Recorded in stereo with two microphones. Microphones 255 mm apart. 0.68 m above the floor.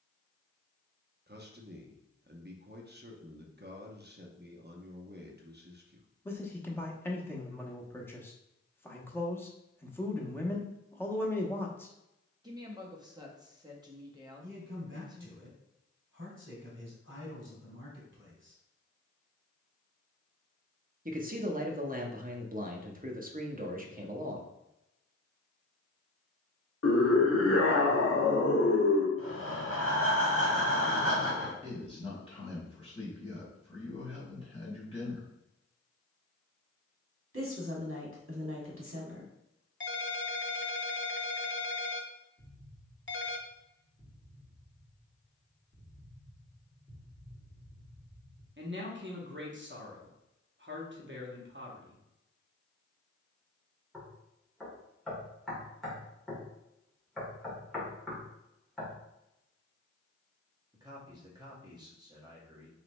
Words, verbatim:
Trust in me, and be quite certain that God has sent me on your way to assist you. With it, he can buy anything that money will purchase. Fine clothes, and food and women, all the women he wants. Give me a mug of suds, said Jimmie Dale. He had come back to it, heartsick of his idols of the marketplace. You could see the light of the lamp behind the blind and through the screen door as you came along. It is not time for sleep yet, for you haven't had your dinner. This was on the night of the ninth of December. And now came a great sorrow, harder to bear than poverty. The copies, the copies, said Ivory.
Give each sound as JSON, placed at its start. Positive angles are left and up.
{"t": 1.3, "sound": "a man speaking", "side_deg": -40, "distance_m": 0.7}
{"t": 6.2, "sound": "a man speaking", "side_deg": 10, "distance_m": 0.7}
{"t": 12.4, "sound": "a woman speaking", "side_deg": -15, "distance_m": 0.8}
{"t": 14.4, "sound": "a man speaking", "side_deg": -50, "distance_m": 2.0}
{"t": 21.1, "sound": "a man speaking", "side_deg": -35, "distance_m": 0.7}
{"t": 26.8, "sound": "a scream", "side_deg": 60, "distance_m": 1.0}
{"t": 29.2, "sound": "breathing", "side_deg": 60, "distance_m": 1.1}
{"t": 31.6, "sound": "a man speaking", "side_deg": 20, "distance_m": 2.0}
{"t": 37.3, "sound": "a woman speaking", "side_deg": -55, "distance_m": 1.4}
{"t": 39.8, "sound": "a ringtone", "side_deg": 45, "distance_m": 0.7}
{"t": 42.4, "sound": "an explosion", "side_deg": 35, "distance_m": 1.6}
{"t": 48.6, "sound": "a man speaking", "side_deg": -45, "distance_m": 0.9}
{"t": 53.9, "sound": "knocking", "side_deg": 0, "distance_m": 1.7}
{"t": 60.7, "sound": "a man speaking", "side_deg": -15, "distance_m": 1.4}